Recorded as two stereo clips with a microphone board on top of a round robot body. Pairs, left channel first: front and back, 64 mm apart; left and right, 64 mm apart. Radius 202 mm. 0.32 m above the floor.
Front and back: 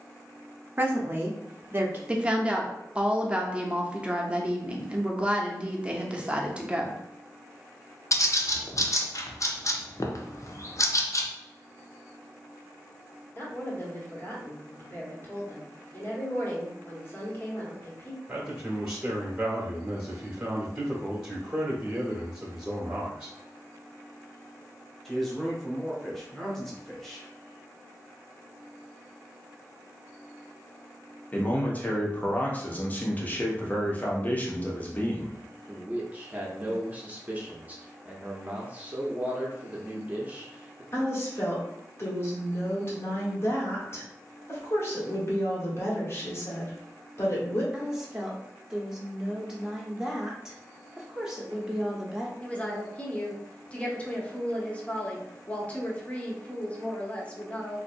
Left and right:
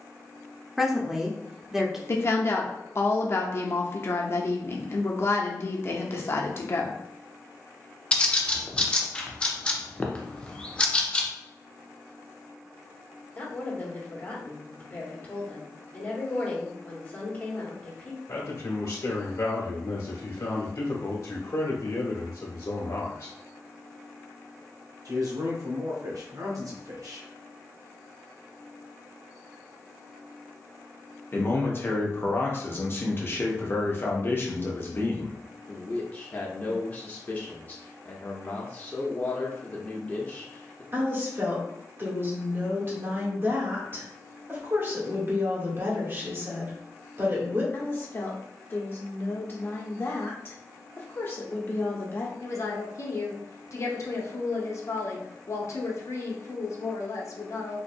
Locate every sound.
0.8 s a woman speaking: 170° right, 0.9 m
2.1 s a woman speaking: 115° left, 1.0 m
8.1 s a bird: 20° left, 0.9 m
13.3 s a woman speaking: 35° left, 1.9 m
18.3 s a man speaking: 105° left, 1.4 m
25.1 s a man speaking: 85° right, 1.6 m
31.3 s a man speaking: 55° left, 1.3 m
35.7 s a man speaking: 135° left, 1.1 m
40.9 s a woman speaking: 40° right, 2.0 m
47.7 s a woman speaking: 105° left, 1.5 m
52.4 s a woman speaking: 65° left, 1.3 m